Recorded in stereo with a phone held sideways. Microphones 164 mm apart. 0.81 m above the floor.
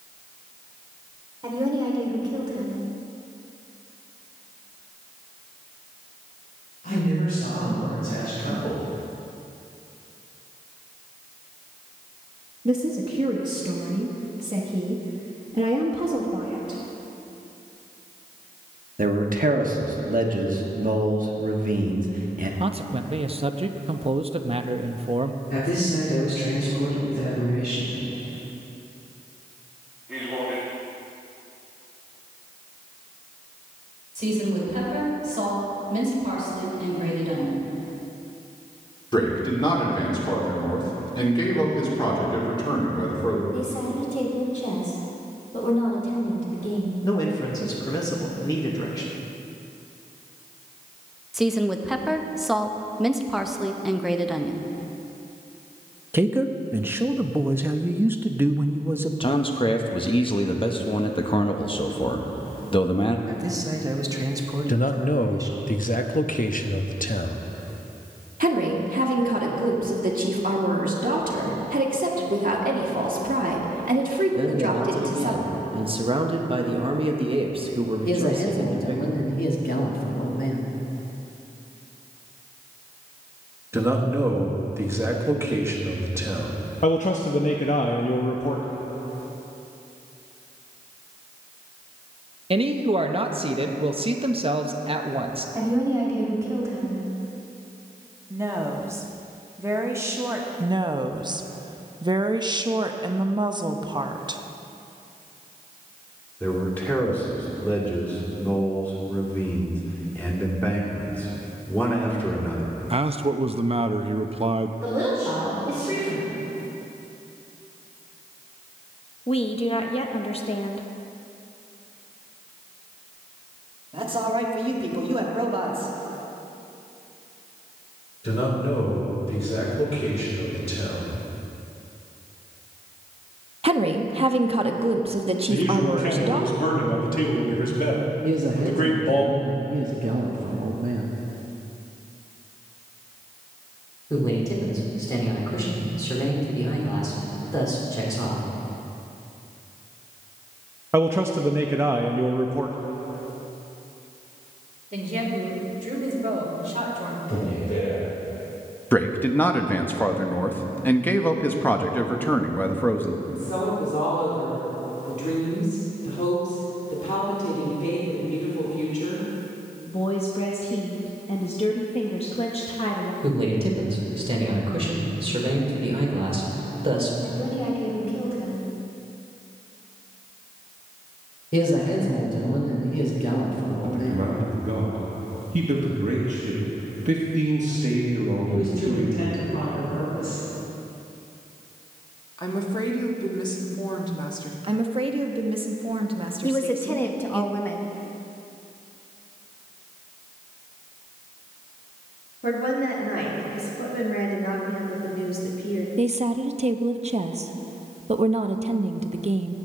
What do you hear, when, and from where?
1.4 s a woman speaking: 25° right (ahead or behind), 2 m
6.8 s a man speaking: 65° left (ahead or behind), 4.5 m
12.7 s a woman speaking: 30° right (ahead or behind), 1.3 m
19.0 s a man speaking: 55° right (ahead or behind), 1.3 m
22.6 s a man speaking: 35° right (ahead or behind), 0.6 m
25.5 s a man speaking: 70° left (ahead or behind), 2.5 m
30.1 s a man speaking: 5° right (ahead or behind), 2 m
34.1 s a woman speaking: 50° right (ahead or behind), 4 m
39.1 s a man speaking: 30° left (ahead or behind), 2.5 m
43.5 s a woman speaking: 45° left (ahead or behind), 3 m
47.0 s a man speaking: 25° left (ahead or behind), 1.2 m
51.3 s a woman speaking: centre (ahead or behind), 0.7 m
56.1 s a man speaking: 15° right (ahead or behind), 0.6 m
59.2 s a man speaking: 30° left (ahead or behind), 0.8 m
63.3 s a man speaking: 20° right (ahead or behind), 0.9 m
64.7 s a man speaking: 55° left (ahead or behind), 0.7 m
68.4 s a woman speaking: 60° right (ahead or behind), 1.6 m
74.3 s a man speaking: 35° right (ahead or behind), 0.9 m
78.0 s a man speaking: 65° left (ahead or behind), 1.6 m
83.7 s a man speaking: 15° right (ahead or behind), 1.3 m
86.8 s a man speaking: 50° left (ahead or behind), 0.6 m
92.5 s a woman speaking: 35° right (ahead or behind), 0.7 m
95.5 s a woman speaking: 15° right (ahead or behind), 1.9 m
98.3 s a woman speaking: 15° right (ahead or behind), 1.1 m
100.6 s a woman speaking: 25° right (ahead or behind), 0.6 m
106.4 s a man speaking: 10° left (ahead or behind), 2.5 m
112.9 s a man speaking: 40° right (ahead or behind), 0.5 m
114.8 s a woman speaking: 20° right (ahead or behind), 2.5 m
119.3 s a woman speaking: 35° left (ahead or behind), 0.8 m
123.9 s a man speaking: 30° right (ahead or behind), 1.5 m
128.2 s a man speaking: 40° left (ahead or behind), 3.5 m
133.6 s a woman speaking: 35° right (ahead or behind), 0.8 m
135.5 s a man speaking: 60° left (ahead or behind), 1.9 m
138.2 s a man speaking: 55° right (ahead or behind), 0.8 m
144.1 s a man speaking: 20° left (ahead or behind), 3 m
150.9 s a man speaking: 15° right (ahead or behind), 0.5 m
154.9 s a woman speaking: 45° right (ahead or behind), 2.5 m
157.3 s a man speaking: 55° left (ahead or behind), 3.5 m
158.9 s a man speaking: 10° left (ahead or behind), 0.8 m
163.2 s a woman speaking: 45° left (ahead or behind), 2.5 m
169.9 s a woman speaking: 40° left (ahead or behind), 1.0 m
173.2 s a man speaking: 35° right (ahead or behind), 2.5 m
177.2 s a woman speaking: 35° left (ahead or behind), 4.5 m
181.5 s a man speaking: 60° left (ahead or behind), 3 m
183.8 s a man speaking: 50° right (ahead or behind), 1.4 m
188.5 s a woman speaking: 65° left (ahead or behind), 3.5 m
192.4 s a woman speaking: 25° left (ahead or behind), 1.4 m
194.6 s a woman speaking: 35° right (ahead or behind), 0.8 m
196.4 s a woman speaking: 15° left (ahead or behind), 1.0 m
202.4 s a woman speaking: 70° left (ahead or behind), 2 m
206.0 s a woman speaking: 40° right (ahead or behind), 0.6 m